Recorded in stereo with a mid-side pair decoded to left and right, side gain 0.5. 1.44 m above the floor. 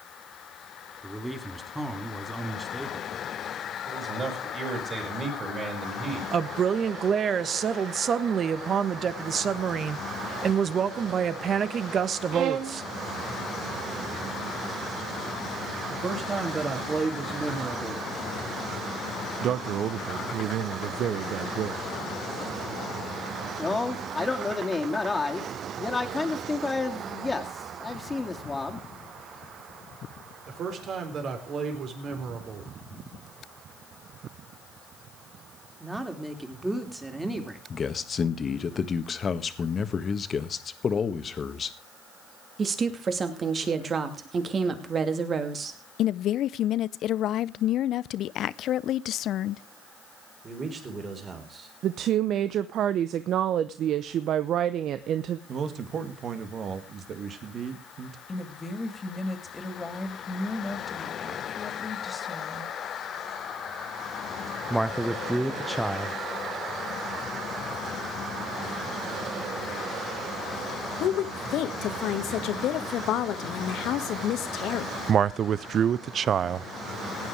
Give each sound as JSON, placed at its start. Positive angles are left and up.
{"t": 1.0, "sound": "a man speaking", "azimuth_deg": -10, "distance_m": 3.5}
{"t": 3.9, "sound": "a man speaking", "azimuth_deg": -40, "distance_m": 5.5}
{"t": 6.3, "sound": "a woman speaking", "azimuth_deg": -50, "distance_m": 1.2}
{"t": 12.3, "sound": "a violin", "azimuth_deg": -60, "distance_m": 0.9}
{"t": 15.9, "sound": "a man speaking", "azimuth_deg": -35, "distance_m": 3.5}
{"t": 19.4, "sound": "a man speaking", "azimuth_deg": -60, "distance_m": 0.9}
{"t": 23.6, "sound": "a man speaking", "azimuth_deg": 20, "distance_m": 2.5}
{"t": 30.5, "sound": "a man speaking", "azimuth_deg": -55, "distance_m": 4.0}
{"t": 35.8, "sound": "a woman speaking", "azimuth_deg": -15, "distance_m": 3.0}
{"t": 37.7, "sound": "a man speaking", "azimuth_deg": 40, "distance_m": 1.6}
{"t": 42.6, "sound": "a woman speaking", "azimuth_deg": -40, "distance_m": 2.5}
{"t": 46.0, "sound": "a woman speaking", "azimuth_deg": 65, "distance_m": 0.6}
{"t": 50.4, "sound": "a man speaking", "azimuth_deg": -35, "distance_m": 4.0}
{"t": 51.8, "sound": "a woman speaking", "azimuth_deg": -60, "distance_m": 0.7}
{"t": 55.5, "sound": "a man speaking", "azimuth_deg": -50, "distance_m": 2.0}
{"t": 58.3, "sound": "a woman speaking", "azimuth_deg": 25, "distance_m": 2.5}
{"t": 64.7, "sound": "a man speaking", "azimuth_deg": -10, "distance_m": 1.0}
{"t": 71.0, "sound": "a woman speaking", "azimuth_deg": 70, "distance_m": 1.8}
{"t": 75.1, "sound": "a man speaking", "azimuth_deg": -50, "distance_m": 0.6}